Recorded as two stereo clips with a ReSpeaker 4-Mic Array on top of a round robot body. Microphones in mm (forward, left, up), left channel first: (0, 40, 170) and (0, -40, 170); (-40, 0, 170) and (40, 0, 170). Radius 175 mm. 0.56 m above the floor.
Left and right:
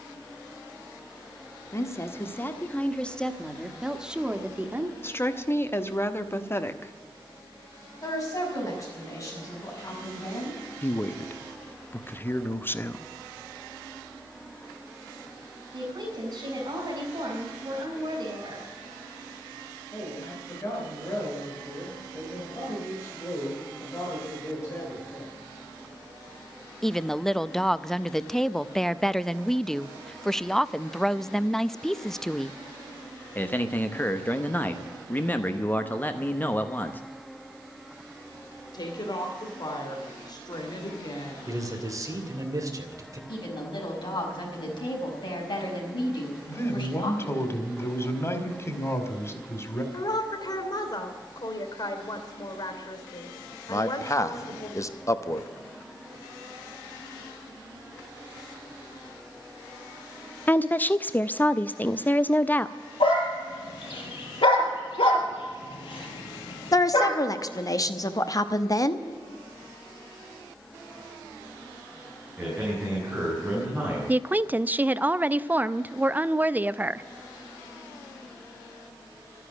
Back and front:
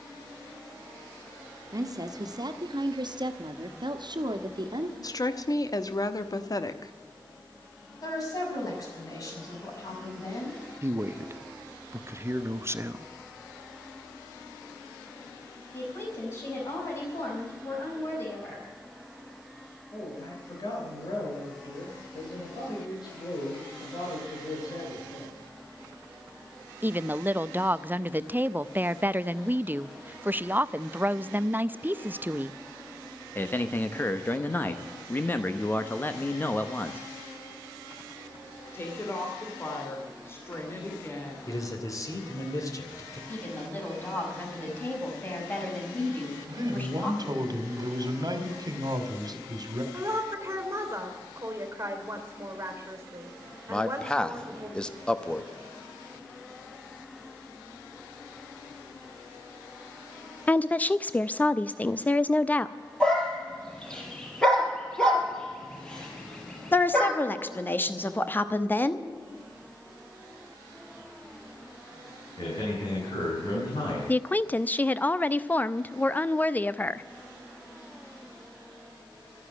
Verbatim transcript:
Princess, who sat behind her stepmother, felt sure that the un- Strikes me as rather pathetic. There are several explanations of what happened then. He waited, but could hear no sound. The acquaintance she had already formed were unworthy of her. Oh, I'd forgotten the railroad here, but when Bobby eats glue, the dog forgets everything. Even the little dogs under the table fare better than we do, for she often throws them nice pieces to eat. If anything occurs during the night, remember you are to let me know at once. Take it off the fire, strain it again. It is a deceit and a mischief. Even the little dogs under the table fare better than we do. Then one told him there was a knight of King Arthur's that was wrecked. Allah for Karamazov, Kolya cried once more rapturously. My path is upward. And that Shakespeare saw these things, there is no doubt. There are several explanations of what happened then. If anything occurred during the night. The acquaintance she had already formed were unworthy of her.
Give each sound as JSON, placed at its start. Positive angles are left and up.
{"t": 1.7, "sound": "a woman speaking", "azimuth_deg": 40, "distance_m": 1.7}
{"t": 5.0, "sound": "a woman speaking", "azimuth_deg": 145, "distance_m": 1.2}
{"t": 8.0, "sound": "a woman speaking", "azimuth_deg": 140, "distance_m": 7.0}
{"t": 10.8, "sound": "a man speaking", "azimuth_deg": 40, "distance_m": 1.0}
{"t": 15.7, "sound": "a woman speaking", "azimuth_deg": -135, "distance_m": 4.5}
{"t": 19.9, "sound": "a man speaking", "azimuth_deg": 145, "distance_m": 9.5}
{"t": 26.8, "sound": "a woman speaking", "azimuth_deg": 10, "distance_m": 0.6}
{"t": 33.4, "sound": "a man speaking", "azimuth_deg": 140, "distance_m": 1.2}
{"t": 38.7, "sound": "a woman speaking", "azimuth_deg": 120, "distance_m": 3.0}
{"t": 41.5, "sound": "a man speaking", "azimuth_deg": -135, "distance_m": 3.0}
{"t": 43.3, "sound": "a woman speaking", "azimuth_deg": 115, "distance_m": 5.0}
{"t": 46.5, "sound": "a man speaking", "azimuth_deg": 35, "distance_m": 2.0}
{"t": 49.9, "sound": "a woman speaking", "azimuth_deg": 55, "distance_m": 3.0}
{"t": 53.7, "sound": "a man speaking", "azimuth_deg": 105, "distance_m": 1.3}
{"t": 60.5, "sound": "a woman speaking", "azimuth_deg": 130, "distance_m": 0.6}
{"t": 63.0, "sound": "a dog barking", "azimuth_deg": 100, "distance_m": 4.0}
{"t": 66.7, "sound": "a woman speaking", "azimuth_deg": 120, "distance_m": 1.3}
{"t": 72.4, "sound": "a man speaking", "azimuth_deg": -165, "distance_m": 5.5}
{"t": 74.1, "sound": "a woman speaking", "azimuth_deg": -135, "distance_m": 0.7}